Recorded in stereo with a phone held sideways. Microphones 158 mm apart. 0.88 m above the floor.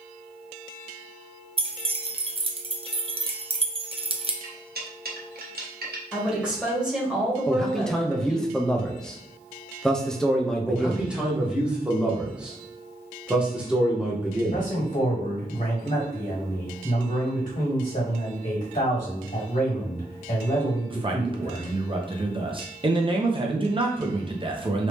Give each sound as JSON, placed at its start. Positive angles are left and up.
{"t": 1.6, "sound": "keys jangling", "side_deg": -35, "distance_m": 0.6}
{"t": 4.4, "sound": "cutlery clinking", "side_deg": -80, "distance_m": 1.0}
{"t": 6.1, "sound": "a woman speaking", "side_deg": -5, "distance_m": 1.6}
{"t": 7.5, "sound": "a man speaking", "side_deg": 5, "distance_m": 0.6}
{"t": 10.7, "sound": "a man speaking", "side_deg": -5, "distance_m": 1.1}
{"t": 14.5, "sound": "a man speaking", "side_deg": 55, "distance_m": 1.7}
{"t": 20.9, "sound": "a man speaking", "side_deg": -35, "distance_m": 0.7}